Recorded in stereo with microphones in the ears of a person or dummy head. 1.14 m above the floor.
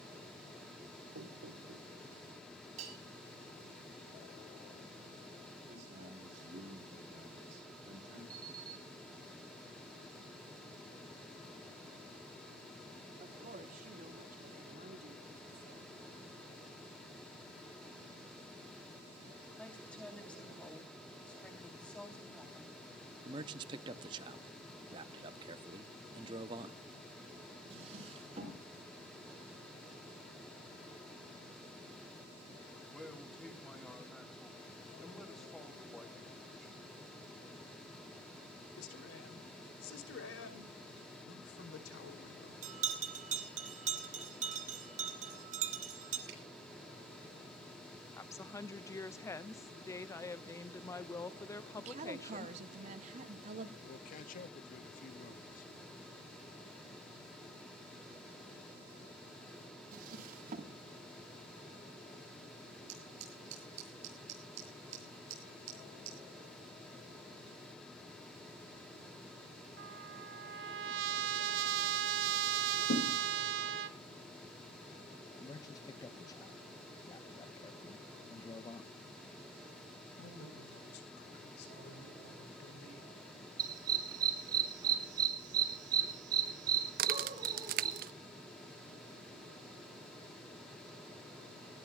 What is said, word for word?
The merchants picked up the child, wrapped it up carefully, and drove on. Well, take my arm, Axel, and let us follow the white carriage. Mister Anne, Sister Anne, look from the tower. Perhaps a hundred years hence, the date I have named in my will for their publication. Cattle cars at the Manhattan Telegraph. We'll catch up with you in a few moments. The merchants picked up the child, wrapped it up carefully, and drove on.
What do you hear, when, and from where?
1.1 s knocking: 80° right, 3.5 m
2.8 s a bell: 40° right (ahead or behind), 7.5 m
5.7 s a man speaking: 35° right (ahead or behind), 9 m
8.3 s an alarm clock: 20° right (ahead or behind), 5.5 m
13.2 s a woman speaking: 45° right (ahead or behind), 2 m
19.6 s a woman speaking: centre (ahead or behind), 3 m
23.2 s a man speaking: 25° right (ahead or behind), 0.7 m
27.7 s a drawer: 35° right (ahead or behind), 5.5 m
32.9 s a man speaking: centre (ahead or behind), 3 m
38.8 s a man speaking: 85° left, 3 m
42.6 s a bell: 45° right (ahead or behind), 1.5 m
46.3 s dripping: 65° right (ahead or behind), 5 m
48.2 s a woman speaking: 10° left (ahead or behind), 0.6 m
51.8 s a woman speaking: 40° right (ahead or behind), 1.5 m
53.8 s a man speaking: 50° left (ahead or behind), 0.8 m
59.9 s a drawer: 50° right (ahead or behind), 1.5 m
62.9 s scissors: 40° right (ahead or behind), 8 m
69.8 s a trumpet: 75° right (ahead or behind), 2.0 m
72.9 s a thud: 80° left, 9.5 m
75.4 s a man speaking: 25° left (ahead or behind), 0.6 m
80.2 s a man speaking: 65° left (ahead or behind), 4.5 m
83.6 s a dog barking: 20° right (ahead or behind), 5 m
87.0 s a crack: 45° right (ahead or behind), 0.5 m